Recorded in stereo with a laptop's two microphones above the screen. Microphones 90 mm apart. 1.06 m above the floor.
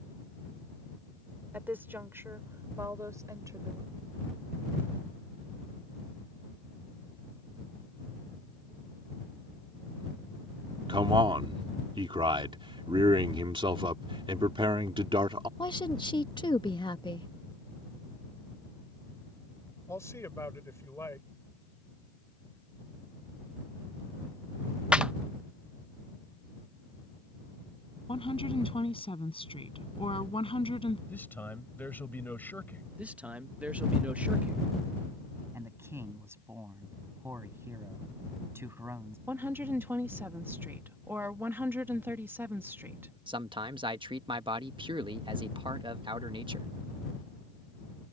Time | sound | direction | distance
1.5 | a woman speaking | 20° right (ahead or behind) | ?
10.9 | a man speaking | 65° right (ahead or behind) | ?
15.6 | a woman speaking | 60° left (ahead or behind) | ?
19.9 | a man speaking | 30° left (ahead or behind) | ?
24.9 | a clap | 10° right (ahead or behind) | ?
28.1 | a woman speaking | 85° left | ?
31.1 | a man speaking | 20° left (ahead or behind) | ?
33.0 | a man speaking | 15° right (ahead or behind) | ?
35.5 | a man speaking | 30° right (ahead or behind) | ?
39.3 | a woman speaking | 25° right (ahead or behind) | ?
43.3 | a man speaking | 65° right (ahead or behind) | ?